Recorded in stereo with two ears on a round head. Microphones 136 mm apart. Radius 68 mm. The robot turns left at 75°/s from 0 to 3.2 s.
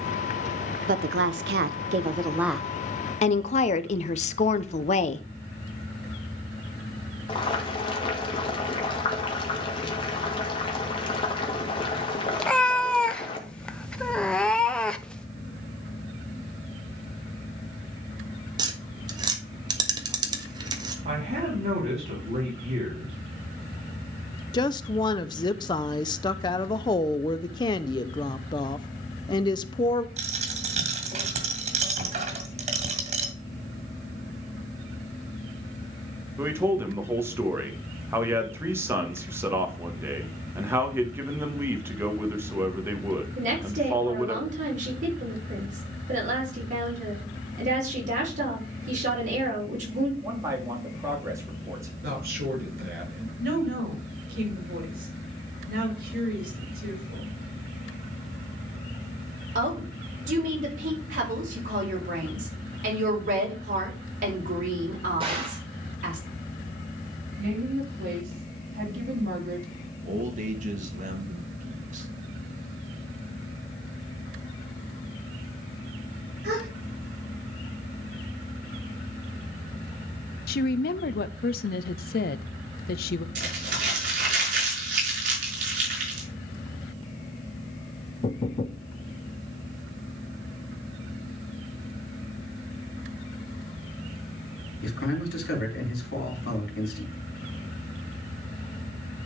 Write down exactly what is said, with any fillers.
But the glass cat gave a little laugh and inquired in her scornful way, I have noticed of late years. Just one of Zip's eyes stuck out of the hole where the candy had dropped off, and his poor... So he told him the whole story, how he had three sons who set off one day, and how he had given them leave to go whithersoever they would. The next and day, follow for a long time, she hid from the prince, but at last he found her, and as she dashed off, he shot an arrow which wounded... One might want the progress reports. Stop short at that. No, no, came the voice, now curiously tearful. Oh, do you mean the pink pebbles you call your brains, and your red heart and green eyes? Asked them. Naming the place had given Margaret old age's lambent peaks. She remembered what Percinet had said, that she would... His crime was discovered and his fall followed instantly.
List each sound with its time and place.
0.9 s a woman speaking: 55° right, 0.7 m; by 5.2 s 135° left, 0.7 m
7.3 s boiling: 35° left (ahead or behind), 1.9 m
12.4 s a cat meowing: 5° left (ahead or behind), 0.6 m
18.6 s tapping: 30° right (ahead or behind), 1.4 m
21.1 s a man speaking: 45° right (ahead or behind), 3.5 m
24.5 s a woman speaking: 30° left (ahead or behind), 0.5 m
30.2 s a dropped coin: 45° right (ahead or behind), 2.0 m
36.4 s a man speaking: 15° right (ahead or behind), 1.7 m
43.4 s a woman speaking: 55° right (ahead or behind), 5 m
50.2 s a man speaking: 20° right (ahead or behind), 3 m
52.0 s a man speaking: 70° right (ahead or behind), 6.5 m
53.4 s a woman speaking: 70° right (ahead or behind), 5 m
59.5 s a woman speaking: 60° right (ahead or behind), 4.5 m
65.2 s a gunshot: 40° right (ahead or behind), 2.5 m
67.4 s a woman speaking: 60° right (ahead or behind), 3 m
70.0 s a man speaking: 55° right (ahead or behind), 2 m
76.4 s a gasp: 70° right (ahead or behind), 5 m
80.5 s a woman speaking: 70° left (ahead or behind), 0.7 m
83.3 s crumpling: 55° right (ahead or behind), 4.5 m
88.2 s knocking: 40° left (ahead or behind), 0.5 m
94.8 s a man speaking: 80° left, 3.5 m